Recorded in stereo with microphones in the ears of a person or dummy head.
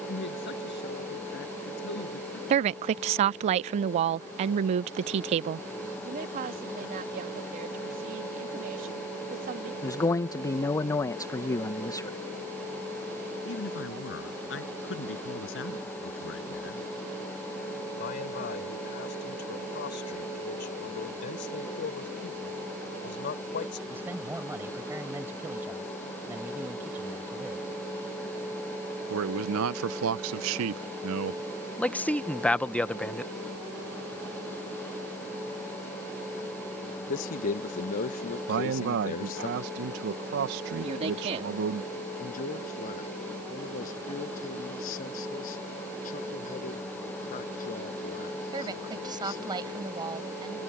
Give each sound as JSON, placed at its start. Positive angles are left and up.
{"t": 0.1, "sound": "a woman speaking", "side_deg": 60}
{"t": 2.5, "sound": "a woman speaking", "side_deg": -45}
{"t": 6.0, "sound": "a woman speaking", "side_deg": -45}
{"t": 9.8, "sound": "a man speaking", "side_deg": 15}
{"t": 13.4, "sound": "a man speaking", "side_deg": 80}
{"t": 18.0, "sound": "a man speaking", "side_deg": 55}
{"t": 23.9, "sound": "a man speaking", "side_deg": -10}
{"t": 29.1, "sound": "a man speaking", "side_deg": -80}
{"t": 31.8, "sound": "a man speaking", "side_deg": 5}
{"t": 37.1, "sound": "a man speaking", "side_deg": 50}
{"t": 38.5, "sound": "a man speaking", "side_deg": -65}
{"t": 40.8, "sound": "a man speaking", "side_deg": -35}
{"t": 42.2, "sound": "a man speaking", "side_deg": 50}
{"t": 48.5, "sound": "a woman speaking", "side_deg": -25}